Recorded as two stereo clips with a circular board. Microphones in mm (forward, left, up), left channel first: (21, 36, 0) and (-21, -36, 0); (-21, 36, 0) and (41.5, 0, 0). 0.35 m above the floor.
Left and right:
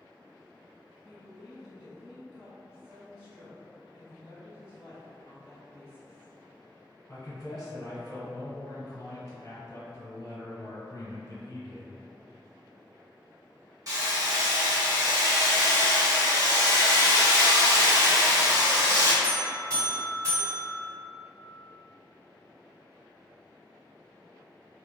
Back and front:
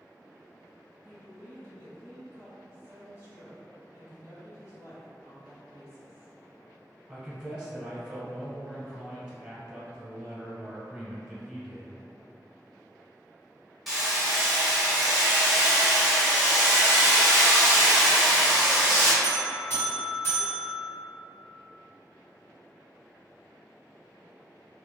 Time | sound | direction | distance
1.0 | a woman speaking | 165° left | 1.4 m
7.1 | a man speaking | 35° left | 1.1 m
13.9 | hammering | 120° right | 0.9 m
19.2 | a buzzer | 155° right | 1.7 m